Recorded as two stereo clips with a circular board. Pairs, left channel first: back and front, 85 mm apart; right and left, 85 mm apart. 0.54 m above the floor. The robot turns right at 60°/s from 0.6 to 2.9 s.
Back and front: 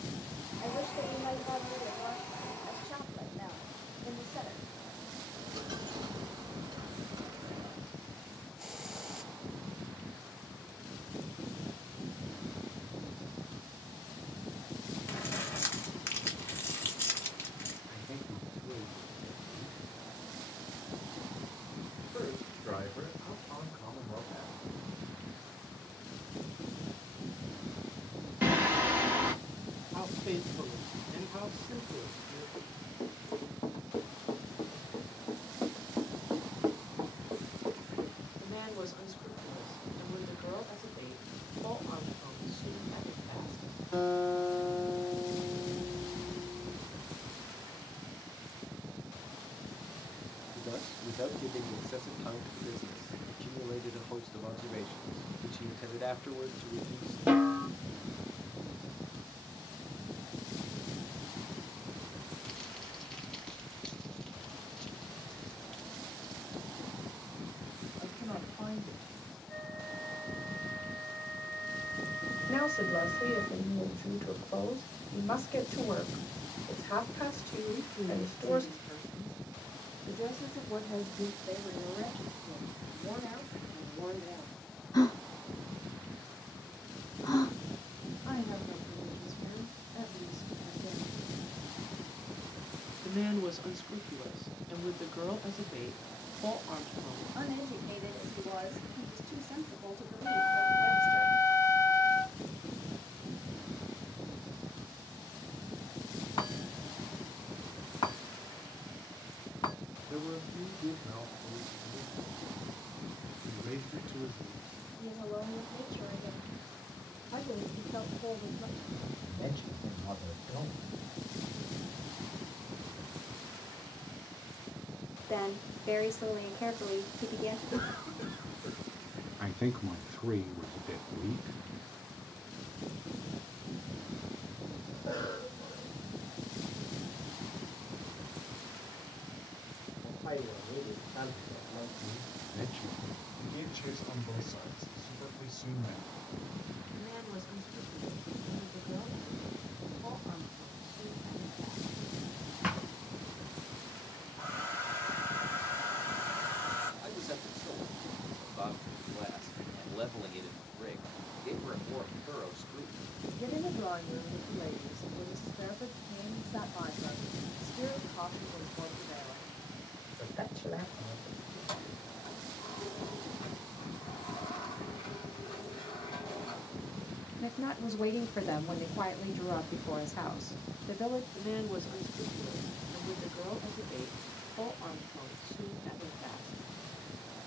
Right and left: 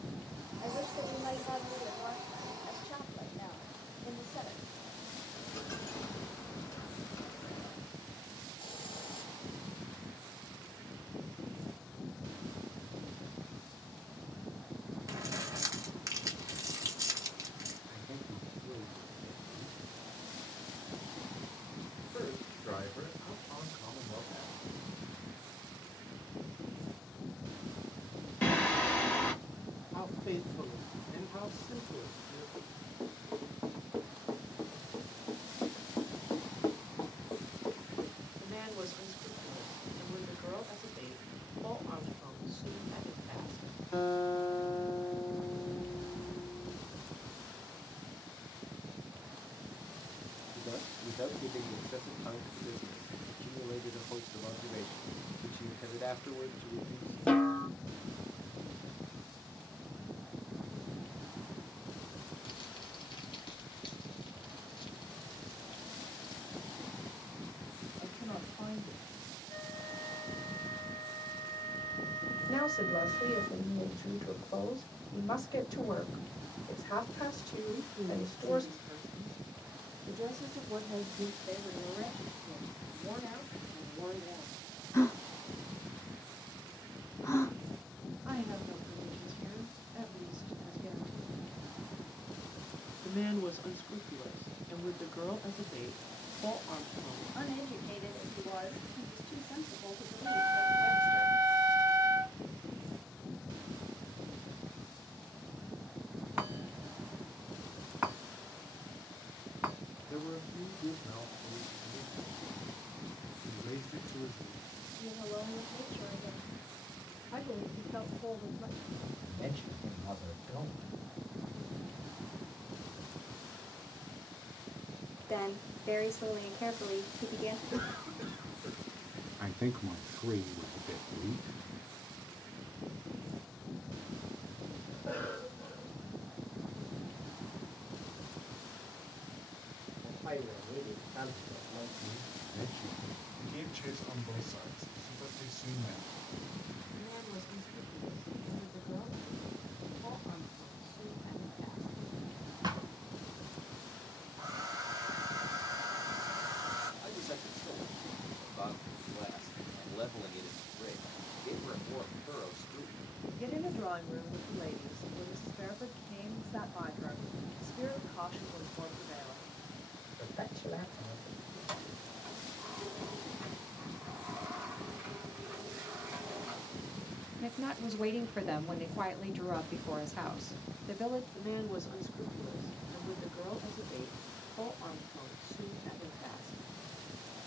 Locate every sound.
0.6 s a woman speaking: 115° left, 1.8 m; by 4.6 s 105° right, 1.8 m
5.3 s a dropped coin: 35° right, 1.3 m
8.6 s a hiss: 85° right, 0.7 m
15.1 s keys jangling: 125° left, 1.0 m
17.9 s a man speaking: 85° left, 1.2 m
22.1 s a man speaking: 125° right, 1.3 m
28.4 s singing: 40° right, 1.2 m
29.9 s a man speaking: 70° right, 1.1 m
32.5 s running footsteps: 165° left, 2 m; by 38.1 s 40° right, 1.6 m
38.4 s a woman speaking: 165° left, 2 m
43.9 s a guitar: 130° right, 2.5 m
45.8 s an explosion: 95° right, 1.0 m
50.5 s a man speaking: 105° right, 0.7 m
57.3 s a snare drum: 35° right, 0.8 m
62.5 s crumpling: 100° right, 1.1 m
68.0 s a woman speaking: 95° right, 2 m
69.5 s a flute: 115° right, 2.5 m
72.5 s a woman speaking: 120° right, 2.5 m
77.7 s a woman speaking: 130° left, 1.2 m
81.4 s a woman speaking: 145° right, 1.2 m
84.9 s a gasp: 140° right, 0.9 m
88.2 s a woman speaking: 165° left, 1.3 m
93.0 s a woman speaking: 85° right, 0.7 m
97.3 s a woman speaking: 25° right, 1.2 m
100.2 s a trumpet: 135° left, 0.6 m
106.4 s a chime: 160° left, 2.0 m
110.1 s a man speaking: 65° right, 0.8 m
115.0 s a woman speaking: 150° right, 1.8 m
117.3 s a woman speaking: 175° right, 1.4 m
118.9 s a man speaking: straight behind, 2.5 m
125.3 s a woman speaking: 135° right, 1.1 m
127.7 s a cough: 140° left, 1.8 m
129.4 s a man speaking: 65° left, 0.6 m
134.9 s a cough: 155° right, 1.7 m
140.0 s a man speaking: 155° left, 1.5 m
142.0 s a man speaking: 90° right, 1.0 m
143.4 s a man speaking: 170° left, 2.5 m
146.9 s a woman speaking: 75° right, 1.9 m
152.6 s a thud: 75° left, 0.8 m
154.4 s a hair dryer: 120° left, 1.5 m
157.0 s a man speaking: 90° right, 1.0 m
163.4 s a woman speaking: 165° right, 0.9 m
170.2 s a man speaking: 105° right, 2.0 m
171.5 s keys jangling: 165° left, 2.5 m
177.4 s a woman speaking: 175° left, 0.7 m
181.3 s a woman speaking: 120° right, 1.2 m